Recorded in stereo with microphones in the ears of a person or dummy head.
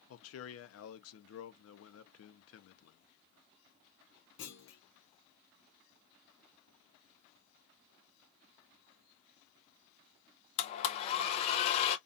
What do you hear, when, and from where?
0.1 s a man speaking: 75° left (ahead or behind), 0.6 m
4.4 s a clunk: 65° left (ahead or behind), 0.7 m
10.6 s a blender: 30° left (ahead or behind), 0.5 m